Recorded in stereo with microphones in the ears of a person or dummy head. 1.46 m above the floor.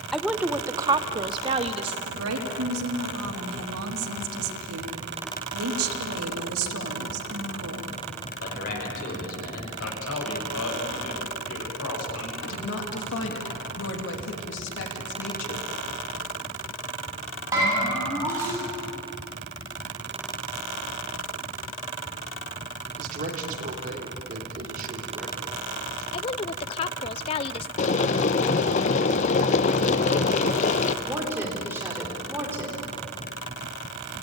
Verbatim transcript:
I wonder what the copperers value this. Bright crimson harmony had long since disappeared, bleached away by the storms and the cold. I directed two of his men. I tell you, Bud, you're a crossman. I do not define it, nor do I think you suspect its nature. His directions were vague, but it did assure you right. I wonder what the copperers value this. Morton, Shadow, Morton.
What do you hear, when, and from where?
0.1 s a woman speaking: centre (ahead or behind), 0.9 m; by 1.9 s 35° right (ahead or behind), 1.8 m
2.0 s a woman speaking: 85° right, 3.5 m
8.4 s a man speaking: 50° left (ahead or behind), 5 m
9.8 s a man speaking: 85° left, 6.5 m
12.4 s a woman speaking: 70° left (ahead or behind), 2.5 m
17.5 s a bell: 15° right (ahead or behind), 9.5 m
23.0 s a man speaking: 45° right (ahead or behind), 3 m
26.1 s a woman speaking: 30° left (ahead or behind), 0.6 m
27.8 s boiling: 40° left (ahead or behind), 0.8 m
31.1 s a woman speaking: 10° right (ahead or behind), 4 m